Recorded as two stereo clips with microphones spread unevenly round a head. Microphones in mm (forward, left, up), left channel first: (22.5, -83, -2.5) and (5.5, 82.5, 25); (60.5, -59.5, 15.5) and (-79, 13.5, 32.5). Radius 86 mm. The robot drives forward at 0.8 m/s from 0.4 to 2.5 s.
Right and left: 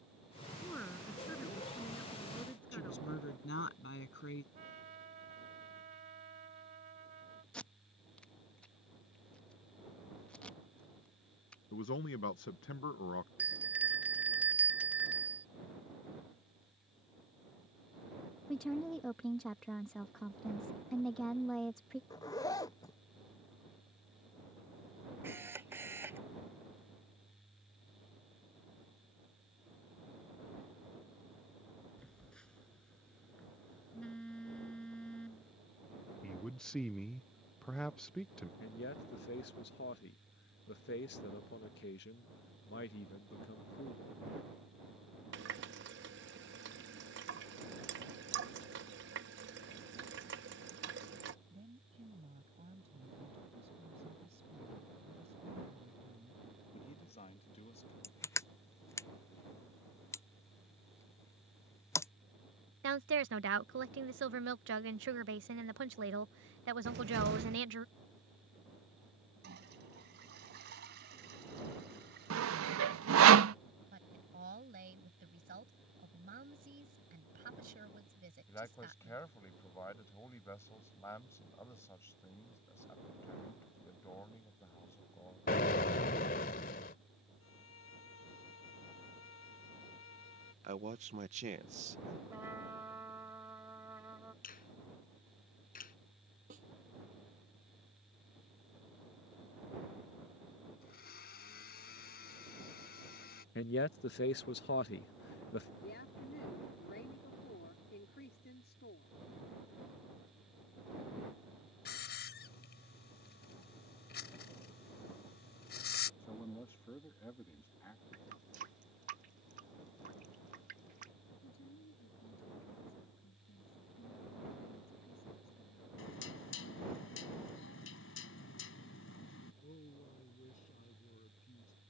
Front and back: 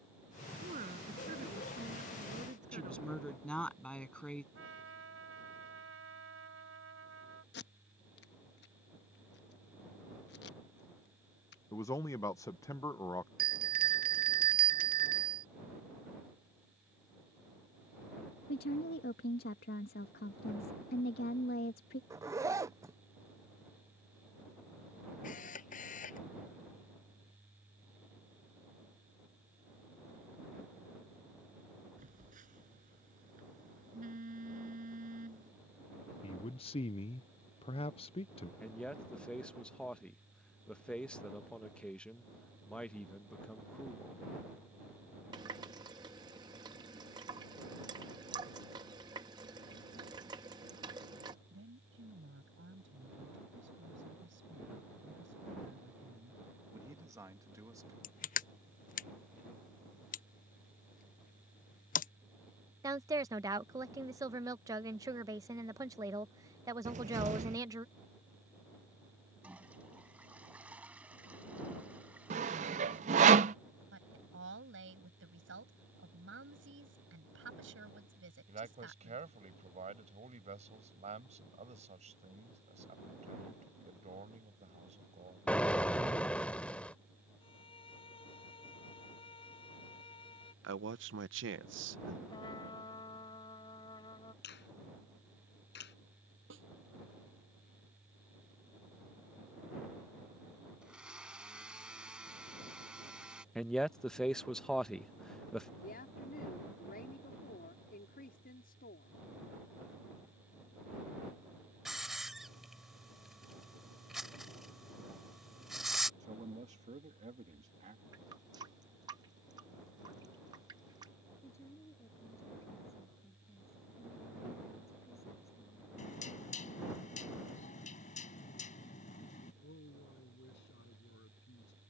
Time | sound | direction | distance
0.6 | a woman speaking | 165° right | ?
2.7 | a woman speaking | 110° right | ?
4.5 | a trumpet | 145° left | ?
7.5 | tape being pulled | 5° left | ?
11.7 | a man speaking | 100° right | ?
13.4 | a bell | straight behind | ?
18.5 | a woman speaking | 5° left | ?
22.1 | a zipper | 135° right | ?
25.2 | a camera shutter | 20° left | ?
32.0 | a phone buzzing | 170° right | ?
36.2 | a man speaking | 10° right | ?
38.6 | a man speaking | 110° right | ?
45.3 | a running tap | 85° left | ?
51.5 | a woman speaking | 150° left | ?
56.7 | a man speaking | 135° right | ?
58.0 | crushing | 20° right | ?
62.8 | a woman speaking | 80° left | ?
66.8 | a cupboard door | 115° left | ?
69.4 | a toilet flushing | 70° left | ?
72.3 | sawing | 100° left | ?
73.9 | a woman speaking | 140° left | ?
78.5 | a man speaking | 160° right | ?
85.5 | an explosion | 115° right | ?
87.4 | a violin | 85° right | ?
90.6 | a man speaking | 150° left | ?
92.3 | a trumpet | 35° left | ?
94.4 | a finger snap | 45° right | ?
96.5 | a snare drum | 145° left | ?
100.8 | a blender | 125° right | ?
103.5 | a man speaking | 115° right | ?
105.8 | a woman speaking | 55° right | ?
111.8 | a hiss | 120° right | ?
116.2 | a man speaking | 160° right | ?
118.1 | a running tap | 95° left | ?
121.4 | a woman speaking | 100° right | ?
126.0 | knocking | 70° right | ?
129.6 | a man speaking | 35° right | ?